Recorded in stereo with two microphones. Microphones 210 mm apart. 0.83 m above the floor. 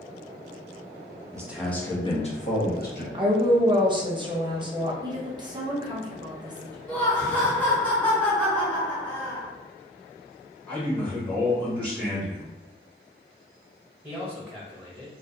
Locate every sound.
1.3 s a man speaking: 15° right (ahead or behind), 0.6 m; by 3.0 s 50° left (ahead or behind), 1.0 m
3.1 s a woman speaking: 20° right (ahead or behind), 0.6 m
5.0 s a woman speaking: 20° right (ahead or behind), 0.6 m
6.9 s laughter: 5° left (ahead or behind), 1.2 m
10.7 s a man speaking: 5° left (ahead or behind), 0.9 m
14.0 s a man speaking: 5° right (ahead or behind), 0.6 m